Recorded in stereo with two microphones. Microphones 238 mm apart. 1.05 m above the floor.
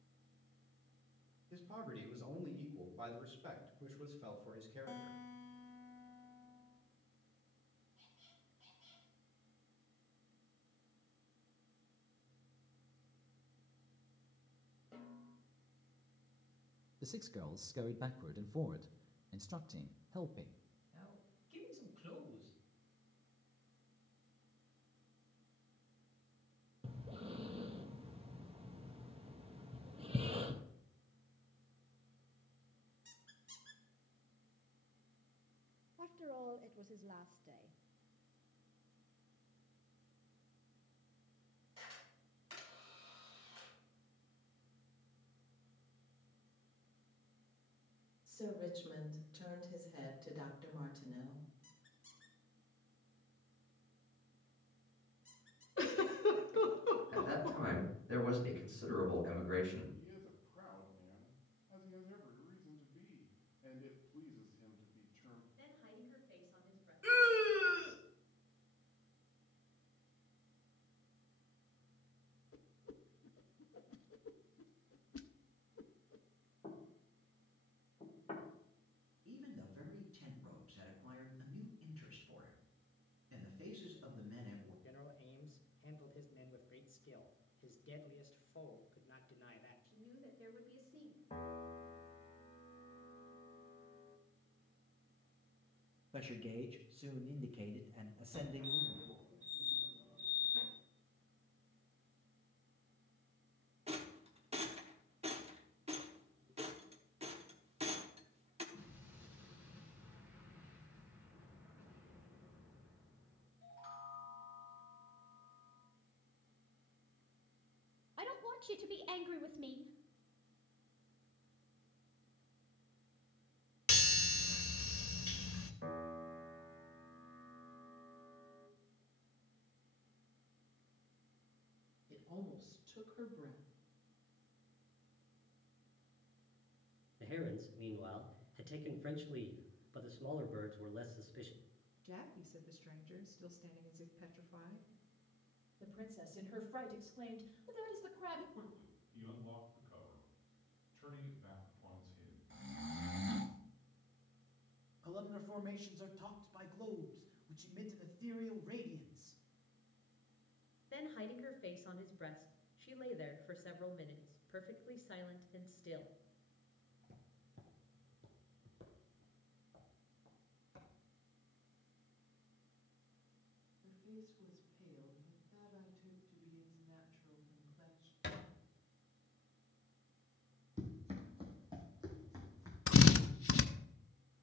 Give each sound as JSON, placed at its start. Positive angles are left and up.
{"t": 1.5, "sound": "a man speaking", "side_deg": -25, "distance_m": 3.5}
{"t": 4.9, "sound": "a guitar", "side_deg": 10, "distance_m": 1.1}
{"t": 8.0, "sound": "a squeak", "side_deg": -30, "distance_m": 4.0}
{"t": 14.9, "sound": "a snare drum", "side_deg": 0, "distance_m": 2.0}
{"t": 17.0, "sound": "a man speaking", "side_deg": -15, "distance_m": 0.5}
{"t": 20.9, "sound": "a man speaking", "side_deg": -30, "distance_m": 5.0}
{"t": 26.8, "sound": "breathing", "side_deg": -25, "distance_m": 0.8}
{"t": 33.0, "sound": "a squeak", "side_deg": -55, "distance_m": 1.3}
{"t": 36.0, "sound": "a woman speaking", "side_deg": -35, "distance_m": 0.5}
{"t": 41.8, "sound": "a camera shutter", "side_deg": -25, "distance_m": 6.5}
{"t": 48.3, "sound": "a woman speaking", "side_deg": -20, "distance_m": 4.5}
{"t": 51.6, "sound": "a squeak", "side_deg": 60, "distance_m": 2.5}
{"t": 55.8, "sound": "a giggle", "side_deg": 55, "distance_m": 1.6}
{"t": 57.1, "sound": "a man speaking", "side_deg": -50, "distance_m": 6.5}
{"t": 59.9, "sound": "a man speaking", "side_deg": 30, "distance_m": 2.0}
{"t": 65.6, "sound": "a woman speaking", "side_deg": -55, "distance_m": 7.0}
{"t": 67.0, "sound": "a scream", "side_deg": -10, "distance_m": 5.0}
{"t": 72.5, "sound": "a whoosh", "side_deg": 70, "distance_m": 0.6}
{"t": 76.6, "sound": "knocking", "side_deg": 25, "distance_m": 2.0}
{"t": 79.2, "sound": "a man speaking", "side_deg": -70, "distance_m": 2.5}
{"t": 84.8, "sound": "a man speaking", "side_deg": 55, "distance_m": 1.4}
{"t": 89.8, "sound": "a woman speaking", "side_deg": -60, "distance_m": 3.5}
{"t": 91.3, "sound": "a piano", "side_deg": 30, "distance_m": 1.3}
{"t": 96.1, "sound": "a man speaking", "side_deg": -25, "distance_m": 1.1}
{"t": 98.3, "sound": "a fire alarm", "side_deg": -30, "distance_m": 4.5}
{"t": 103.9, "sound": "a rattle", "side_deg": -25, "distance_m": 1.0}
{"t": 108.7, "sound": "an explosion", "side_deg": -10, "distance_m": 3.5}
{"t": 113.6, "sound": "a chime", "side_deg": 45, "distance_m": 2.5}
{"t": 118.2, "sound": "a woman speaking", "side_deg": -20, "distance_m": 0.8}
{"t": 123.9, "sound": "a chime", "side_deg": 70, "distance_m": 1.0}
{"t": 125.8, "sound": "a piano", "side_deg": -55, "distance_m": 1.6}
{"t": 132.1, "sound": "a woman speaking", "side_deg": -50, "distance_m": 3.5}
{"t": 137.2, "sound": "a man speaking", "side_deg": -60, "distance_m": 1.9}
{"t": 142.0, "sound": "a woman speaking", "side_deg": -70, "distance_m": 1.9}
{"t": 145.8, "sound": "a woman speaking", "side_deg": -25, "distance_m": 2.5}
{"t": 148.6, "sound": "a man speaking", "side_deg": -50, "distance_m": 6.0}
{"t": 152.5, "sound": "snoring", "side_deg": -55, "distance_m": 0.7}
{"t": 155.0, "sound": "a man speaking", "side_deg": -15, "distance_m": 1.8}
{"t": 160.9, "sound": "a woman speaking", "side_deg": 55, "distance_m": 1.2}
{"t": 167.0, "sound": "footsteps", "side_deg": -45, "distance_m": 1.4}
{"t": 173.8, "sound": "a woman speaking", "side_deg": -30, "distance_m": 7.0}
{"t": 178.2, "sound": "a thud", "side_deg": 50, "distance_m": 1.5}
{"t": 180.8, "sound": "running footsteps", "side_deg": -30, "distance_m": 2.0}
{"t": 182.9, "sound": "a drill", "side_deg": 65, "distance_m": 0.6}